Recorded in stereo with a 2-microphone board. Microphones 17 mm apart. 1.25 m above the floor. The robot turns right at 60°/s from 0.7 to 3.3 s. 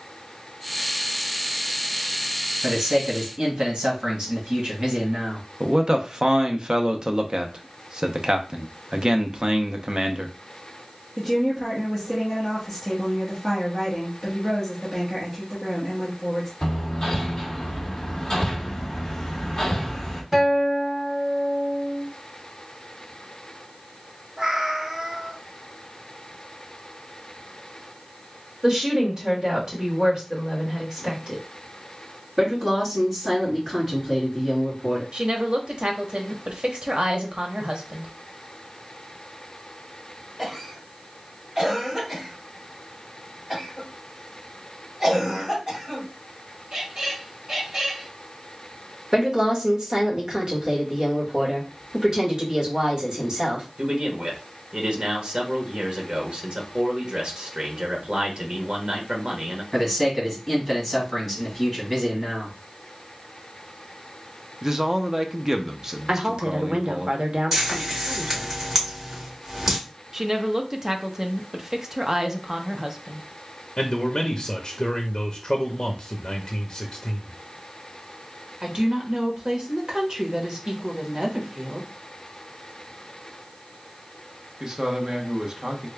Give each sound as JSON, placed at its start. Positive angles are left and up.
{"t": 2.6, "sound": "a man speaking", "azimuth_deg": -160, "distance_m": 1.5}
{"t": 5.6, "sound": "a man speaking", "side_deg": -50, "distance_m": 0.6}
{"t": 11.2, "sound": "a woman speaking", "side_deg": -20, "distance_m": 1.2}
{"t": 16.6, "sound": "hammering", "side_deg": 35, "distance_m": 1.2}
{"t": 20.3, "sound": "a guitar", "side_deg": -10, "distance_m": 2.0}
{"t": 24.4, "sound": "a cat meowing", "side_deg": -40, "distance_m": 0.8}
{"t": 28.6, "sound": "a woman speaking", "side_deg": -40, "distance_m": 2.0}
{"t": 32.4, "sound": "a woman speaking", "side_deg": -15, "distance_m": 2.5}
{"t": 35.1, "sound": "a woman speaking", "side_deg": -85, "distance_m": 0.9}
{"t": 40.4, "sound": "a cough", "side_deg": -25, "distance_m": 2.5}
{"t": 46.7, "sound": "a squeak", "side_deg": -40, "distance_m": 1.5}
{"t": 49.1, "sound": "a woman speaking", "side_deg": -45, "distance_m": 1.6}
{"t": 53.8, "sound": "a man speaking", "side_deg": -65, "distance_m": 1.1}
{"t": 59.7, "sound": "a man speaking", "side_deg": -5, "distance_m": 1.9}
{"t": 64.6, "sound": "a man speaking", "side_deg": -30, "distance_m": 0.5}
{"t": 66.1, "sound": "a woman speaking", "side_deg": -75, "distance_m": 0.8}
{"t": 67.5, "sound": "frying", "side_deg": -20, "distance_m": 2.0}
{"t": 70.1, "sound": "a woman speaking", "side_deg": -25, "distance_m": 0.6}
{"t": 73.8, "sound": "a man speaking", "side_deg": 40, "distance_m": 0.7}
{"t": 78.6, "sound": "a woman speaking", "side_deg": -50, "distance_m": 1.4}
{"t": 84.6, "sound": "a man speaking", "side_deg": -45, "distance_m": 0.9}